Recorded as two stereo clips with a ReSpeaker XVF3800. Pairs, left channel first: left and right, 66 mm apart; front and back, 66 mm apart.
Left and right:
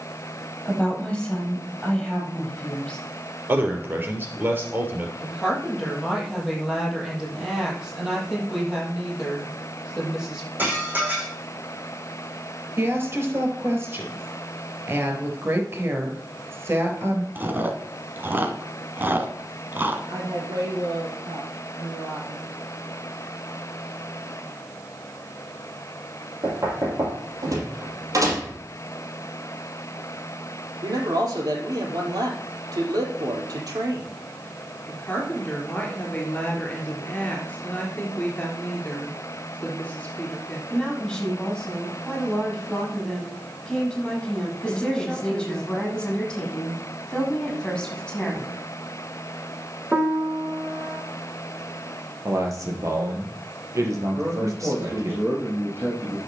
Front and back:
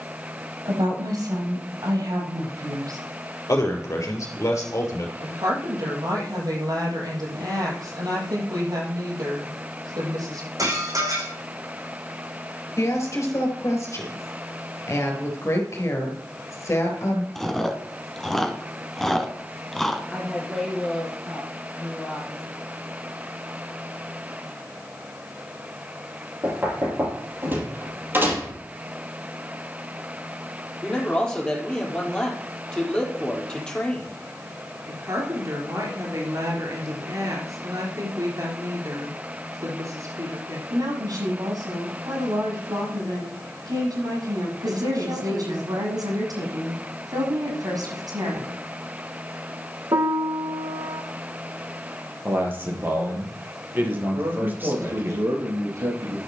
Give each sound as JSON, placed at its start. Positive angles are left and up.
{"t": 0.7, "sound": "a woman speaking", "azimuth_deg": 165, "distance_m": 5.5}
{"t": 3.5, "sound": "a man speaking", "azimuth_deg": -35, "distance_m": 3.0}
{"t": 5.2, "sound": "a woman speaking", "azimuth_deg": -175, "distance_m": 5.5}
{"t": 10.6, "sound": "dishes clattering", "azimuth_deg": -155, "distance_m": 6.5}
{"t": 12.8, "sound": "a woman speaking", "azimuth_deg": -40, "distance_m": 3.5}
{"t": 17.4, "sound": "chewing", "azimuth_deg": -80, "distance_m": 1.4}
{"t": 20.1, "sound": "a woman speaking", "azimuth_deg": -95, "distance_m": 3.5}
{"t": 26.4, "sound": "knocking", "azimuth_deg": -125, "distance_m": 4.5}
{"t": 30.8, "sound": "a man speaking", "azimuth_deg": -75, "distance_m": 4.0}
{"t": 34.9, "sound": "a woman speaking", "azimuth_deg": 155, "distance_m": 3.0}
{"t": 40.7, "sound": "a woman speaking", "azimuth_deg": 170, "distance_m": 7.5}
{"t": 44.6, "sound": "a woman speaking", "azimuth_deg": 170, "distance_m": 6.5}
{"t": 49.9, "sound": "a piano", "azimuth_deg": -170, "distance_m": 2.0}
{"t": 52.2, "sound": "a man speaking", "azimuth_deg": -125, "distance_m": 4.0}
{"t": 54.1, "sound": "a man speaking", "azimuth_deg": -145, "distance_m": 6.0}